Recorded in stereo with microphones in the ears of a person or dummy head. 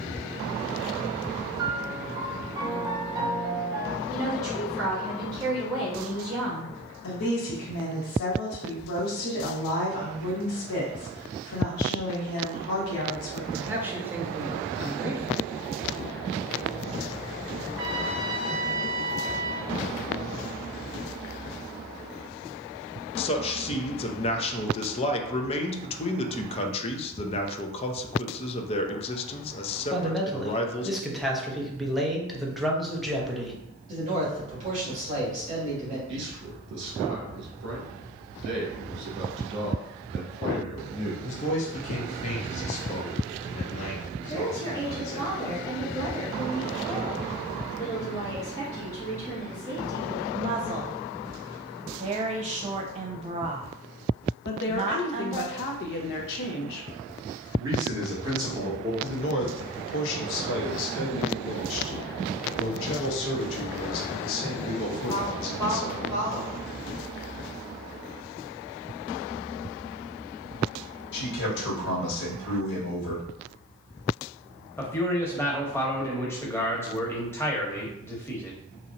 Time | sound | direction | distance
1.6 | a piano | 20° right (ahead or behind) | 1.1 m
4.1 | a woman speaking | 25° right (ahead or behind) | 2.0 m
7.0 | a woman speaking | 90° left | 1.0 m
13.5 | a man speaking | 10° right (ahead or behind) | 0.9 m
17.7 | a trumpet | 30° right (ahead or behind) | 0.6 m
23.2 | a man speaking | 35° left (ahead or behind) | 0.6 m
29.9 | a man speaking | centre (ahead or behind) | 0.9 m
33.9 | a man speaking | 45° right (ahead or behind) | 1.9 m
36.1 | a man speaking | 65° right (ahead or behind) | 1.9 m
41.2 | a man speaking | 35° left (ahead or behind) | 0.7 m
44.3 | a woman speaking | 15° left (ahead or behind) | 1.6 m
50.3 | a woman speaking | 35° right (ahead or behind) | 0.6 m
54.5 | a woman speaking | 65° left (ahead or behind) | 0.8 m
57.6 | a man speaking | 25° right (ahead or behind) | 1.4 m
59.0 | a man speaking | 70° left (ahead or behind) | 1.0 m
65.1 | a woman speaking | 15° left (ahead or behind) | 1.9 m
71.1 | a man speaking | 65° left (ahead or behind) | 1.7 m
74.8 | a man speaking | 10° left (ahead or behind) | 0.9 m